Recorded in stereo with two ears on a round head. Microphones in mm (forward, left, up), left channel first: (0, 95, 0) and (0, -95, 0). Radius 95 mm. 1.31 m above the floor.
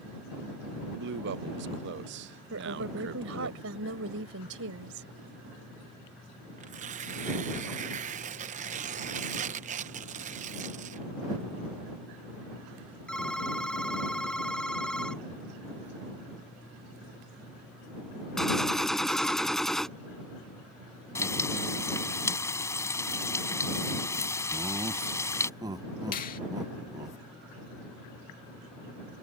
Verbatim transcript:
Blue bubble was close. Her now overburdened heart found no relief in tears.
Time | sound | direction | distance
0.9 | a man speaking | 55° right (ahead or behind) | ?
2.5 | a woman speaking | 70° right (ahead or behind) | ?
6.6 | tearing paper | 35° right (ahead or behind) | ?
13.1 | a phone ringing | 5° left (ahead or behind) | ?
18.4 | a gunshot | centre (ahead or behind) | ?
21.1 | frying | 15° left (ahead or behind) | ?
24.5 | laughter | 20° right (ahead or behind) | ?
26.1 | a finger snap | 40° left (ahead or behind) | ?